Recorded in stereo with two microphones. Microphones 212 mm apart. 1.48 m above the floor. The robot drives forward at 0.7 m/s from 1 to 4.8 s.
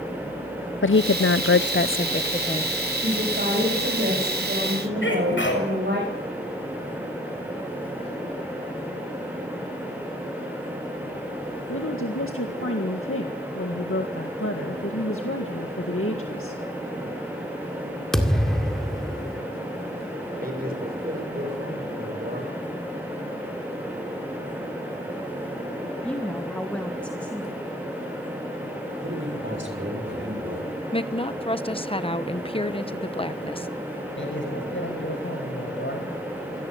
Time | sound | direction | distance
0.8 | a woman speaking | 70° left (ahead or behind) | 0.5 m
3.0 | a woman speaking | 50° right (ahead or behind) | 7.5 m
5.0 | a sneeze | 65° left (ahead or behind) | 7.5 m
11.7 | a woman speaking | 80° left | 1.9 m
18.1 | a thud | 5° left (ahead or behind) | 2.0 m
20.4 | a man speaking | 45° right (ahead or behind) | 6 m
26.0 | a woman speaking | 5° left (ahead or behind) | 1.6 m
29.0 | a man speaking | 65° right (ahead or behind) | 6.5 m
30.9 | a woman speaking | 25° left (ahead or behind) | 1.0 m
34.2 | a man speaking | 65° left (ahead or behind) | 6.5 m